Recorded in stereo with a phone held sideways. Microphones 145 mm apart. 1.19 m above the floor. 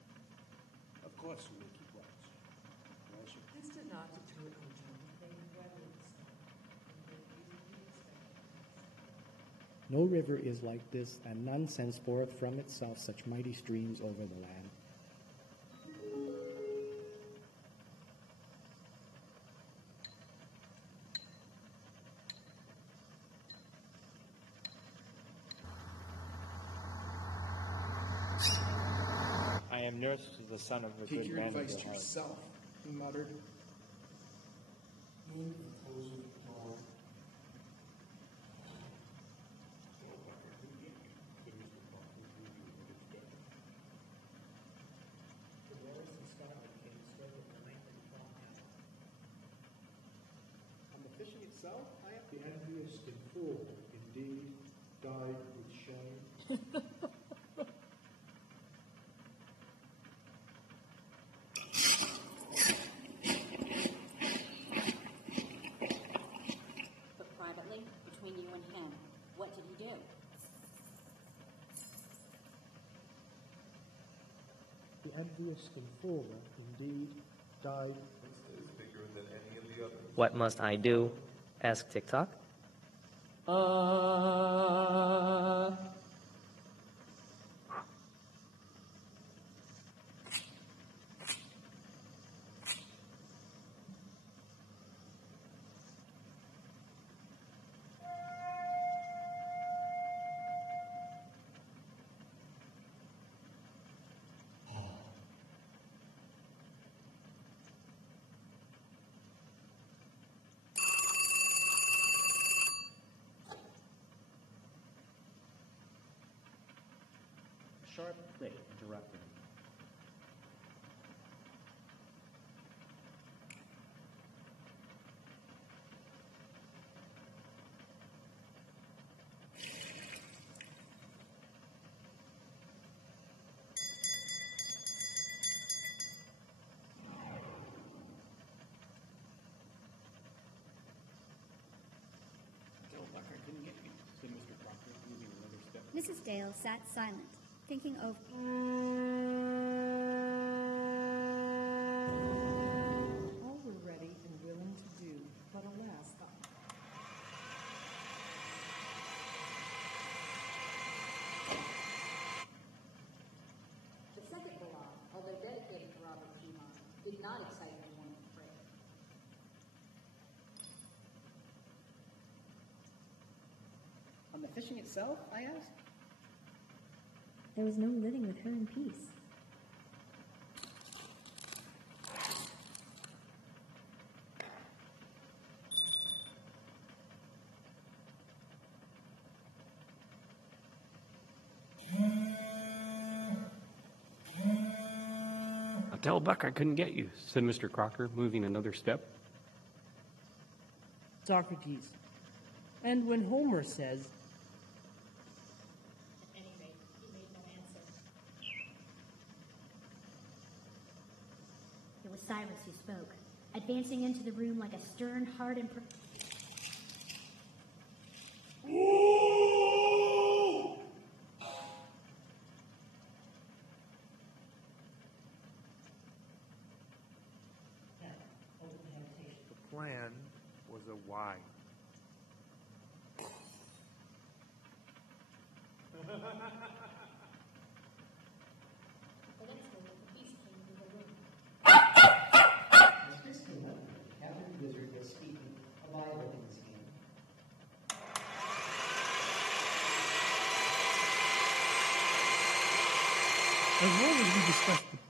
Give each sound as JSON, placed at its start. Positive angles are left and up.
{"t": 1.0, "sound": "a man speaking", "side_deg": 55, "distance_m": 1.9}
{"t": 3.5, "sound": "a woman speaking", "side_deg": -15, "distance_m": 4.0}
{"t": 5.2, "sound": "a woman speaking", "side_deg": -75, "distance_m": 6.0}
{"t": 9.9, "sound": "a man speaking", "side_deg": 70, "distance_m": 0.8}
{"t": 15.7, "sound": "a ringtone", "side_deg": 35, "distance_m": 6.0}
{"t": 20.0, "sound": "a clink", "side_deg": 50, "distance_m": 1.5}
{"t": 25.6, "sound": "a bird", "side_deg": 25, "distance_m": 0.7}
{"t": 29.7, "sound": "a man speaking", "side_deg": 50, "distance_m": 0.8}
{"t": 31.1, "sound": "a woman speaking", "side_deg": 75, "distance_m": 2.5}
{"t": 35.3, "sound": "a drawer", "side_deg": -40, "distance_m": 5.0}
{"t": 39.9, "sound": "a man speaking", "side_deg": 70, "distance_m": 5.0}
{"t": 45.7, "sound": "a man speaking", "side_deg": -80, "distance_m": 5.0}
{"t": 50.9, "sound": "a man speaking", "side_deg": 75, "distance_m": 3.0}
{"t": 52.3, "sound": "a man speaking", "side_deg": -60, "distance_m": 3.5}
{"t": 56.4, "sound": "a giggle", "side_deg": 30, "distance_m": 0.9}
{"t": 61.5, "sound": "chewing", "side_deg": -65, "distance_m": 1.2}
{"t": 67.2, "sound": "a woman speaking", "side_deg": -35, "distance_m": 2.5}
{"t": 70.3, "sound": "keys jangling", "side_deg": 70, "distance_m": 4.5}
{"t": 75.0, "sound": "a man speaking", "side_deg": 35, "distance_m": 1.1}
{"t": 78.2, "sound": "a man speaking", "side_deg": -20, "distance_m": 6.0}
{"t": 80.2, "sound": "a man speaking", "side_deg": 0, "distance_m": 0.5}
{"t": 83.5, "sound": "singing", "side_deg": -35, "distance_m": 1.5}
{"t": 87.7, "sound": "a whoosh", "side_deg": 10, "distance_m": 0.6}
{"t": 90.3, "sound": "a rattle", "side_deg": 15, "distance_m": 1.1}
{"t": 93.9, "sound": "a snare drum", "side_deg": 80, "distance_m": 6.0}
{"t": 98.0, "sound": "a flute", "side_deg": 25, "distance_m": 2.5}
{"t": 104.7, "sound": "breathing", "side_deg": -65, "distance_m": 5.0}
{"t": 110.8, "sound": "a phone ringing", "side_deg": 85, "distance_m": 0.7}
{"t": 113.5, "sound": "a microwave", "side_deg": -30, "distance_m": 3.0}
{"t": 117.8, "sound": "a man speaking", "side_deg": 0, "distance_m": 1.9}
{"t": 123.5, "sound": "a finger snap", "side_deg": 80, "distance_m": 2.5}
{"t": 129.6, "sound": "a running tap", "side_deg": -75, "distance_m": 2.5}
{"t": 133.8, "sound": "a bell", "side_deg": 80, "distance_m": 2.5}
{"t": 137.0, "sound": "a whoosh", "side_deg": 55, "distance_m": 2.0}
{"t": 142.8, "sound": "a man speaking", "side_deg": 75, "distance_m": 2.0}
{"t": 145.9, "sound": "a woman speaking", "side_deg": -75, "distance_m": 0.8}
{"t": 148.3, "sound": "a flute", "side_deg": -55, "distance_m": 3.5}
{"t": 152.1, "sound": "footsteps", "side_deg": 45, "distance_m": 3.5}
{"t": 153.4, "sound": "a woman speaking", "side_deg": -70, "distance_m": 1.5}
{"t": 156.4, "sound": "a blender", "side_deg": -5, "distance_m": 0.8}
{"t": 161.4, "sound": "a microwave", "side_deg": -60, "distance_m": 1.8}
{"t": 164.2, "sound": "a woman speaking", "side_deg": 25, "distance_m": 3.5}
{"t": 170.6, "sound": "a dropped coin", "side_deg": 60, "distance_m": 3.0}
{"t": 174.3, "sound": "a man speaking", "side_deg": 85, "distance_m": 2.0}
{"t": 177.6, "sound": "a woman speaking", "side_deg": 65, "distance_m": 1.2}
{"t": 180.6, "sound": "tearing paper", "side_deg": 40, "distance_m": 2.5}
{"t": 182.1, "sound": "a zipper", "side_deg": 15, "distance_m": 9.5}
{"t": 184.4, "sound": "a clap", "side_deg": -90, "distance_m": 3.5}
{"t": 185.7, "sound": "a bell", "side_deg": 60, "distance_m": 0.6}
{"t": 191.8, "sound": "a phone buzzing", "side_deg": 50, "distance_m": 6.5}
{"t": 195.9, "sound": "a man speaking", "side_deg": -10, "distance_m": 0.6}
{"t": 201.3, "sound": "a man speaking", "side_deg": 80, "distance_m": 0.6}
{"t": 206.2, "sound": "a woman speaking", "side_deg": 60, "distance_m": 4.0}
{"t": 208.4, "sound": "a bird", "side_deg": 10, "distance_m": 0.7}
{"t": 212.0, "sound": "a woman speaking", "side_deg": -10, "distance_m": 1.8}
{"t": 215.9, "sound": "crumpling", "side_deg": 60, "distance_m": 4.5}
{"t": 218.6, "sound": "a scream", "side_deg": -55, "distance_m": 5.0}
{"t": 221.4, "sound": "a snare drum", "side_deg": -40, "distance_m": 5.5}
{"t": 228.0, "sound": "a man speaking", "side_deg": 65, "distance_m": 9.5}
{"t": 229.5, "sound": "a man speaking", "side_deg": 20, "distance_m": 0.8}
{"t": 233.2, "sound": "breaking glass", "side_deg": 70, "distance_m": 10.0}
{"t": 235.9, "sound": "laughter", "side_deg": -20, "distance_m": 3.5}
{"t": 239.3, "sound": "a woman speaking", "side_deg": 30, "distance_m": 6.5}
{"t": 241.7, "sound": "a dog barking", "side_deg": 35, "distance_m": 0.7}
{"t": 243.0, "sound": "a man speaking", "side_deg": 60, "distance_m": 10.0}
{"t": 247.9, "sound": "a blender", "side_deg": 0, "distance_m": 1.1}
{"t": 253.8, "sound": "a man speaking", "side_deg": -75, "distance_m": 0.6}